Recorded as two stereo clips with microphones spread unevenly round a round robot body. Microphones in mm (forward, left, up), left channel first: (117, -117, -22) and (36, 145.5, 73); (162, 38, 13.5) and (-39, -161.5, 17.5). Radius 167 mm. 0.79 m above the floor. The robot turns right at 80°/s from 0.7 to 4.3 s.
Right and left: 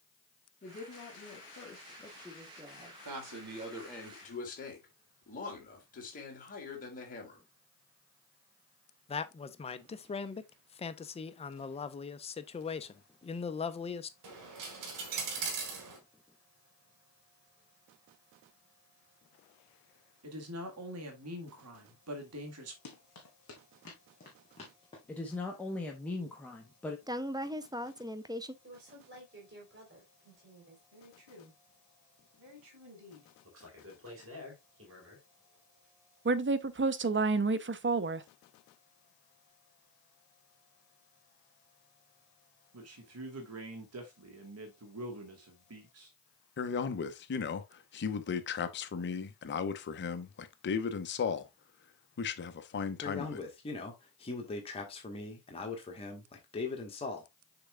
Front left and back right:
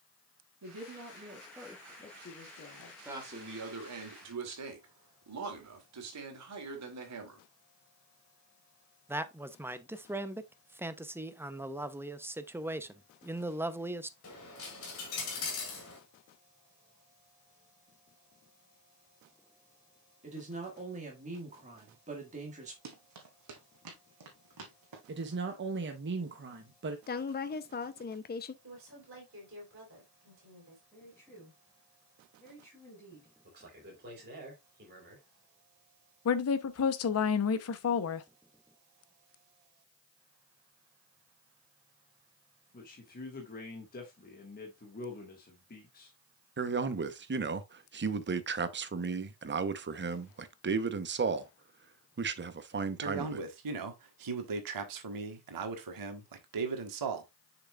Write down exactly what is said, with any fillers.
We did not know at first. Let's see this guy. Fasten the other end to a stake, long enough to stand higher than the hammer. That was my dithyrambic fantasy on the loveliest situation. In the loveliest... It is not only a mean crime, but a dangerous... It is not only a mean crime, but... Stung by his thoughts and impatient... You are so like your dear brother. Continue this. Very true. Very true indeed. Looks like a good place there, he murmured. Where do they propose to lie in wait for Falworth? But she threw the grain deftly amid the wilderness of beaks. Carry on with, you know, he would lay traps for me, and I would for him, like David and Saul. We should have a fine time Carry on with, you know, he would lay traps for me, and I would for him, like David and Saul.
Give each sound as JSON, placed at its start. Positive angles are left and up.
{"t": 0.6, "sound": "a woman speaking", "azimuth_deg": -120, "distance_m": 1.6}
{"t": 3.0, "sound": "a man speaking", "azimuth_deg": 140, "distance_m": 2.0}
{"t": 9.1, "sound": "a man speaking", "azimuth_deg": -55, "distance_m": 0.7}
{"t": 14.2, "sound": "a dropped coin", "azimuth_deg": 100, "distance_m": 1.9}
{"t": 20.2, "sound": "a woman speaking", "azimuth_deg": 160, "distance_m": 1.6}
{"t": 22.9, "sound": "running footsteps", "azimuth_deg": -120, "distance_m": 2.0}
{"t": 25.1, "sound": "a woman speaking", "azimuth_deg": -125, "distance_m": 0.8}
{"t": 27.1, "sound": "a woman speaking", "azimuth_deg": 10, "distance_m": 0.6}
{"t": 28.6, "sound": "a woman speaking", "azimuth_deg": 170, "distance_m": 3.0}
{"t": 30.9, "sound": "a woman speaking", "azimuth_deg": 125, "distance_m": 4.0}
{"t": 33.4, "sound": "a man speaking", "azimuth_deg": 165, "distance_m": 3.0}
{"t": 36.2, "sound": "a woman speaking", "azimuth_deg": 50, "distance_m": 0.7}
{"t": 42.7, "sound": "a man speaking", "azimuth_deg": 80, "distance_m": 1.2}
{"t": 46.6, "sound": "a man speaking", "azimuth_deg": -90, "distance_m": 0.9}
{"t": 53.0, "sound": "a man speaking", "azimuth_deg": -140, "distance_m": 1.4}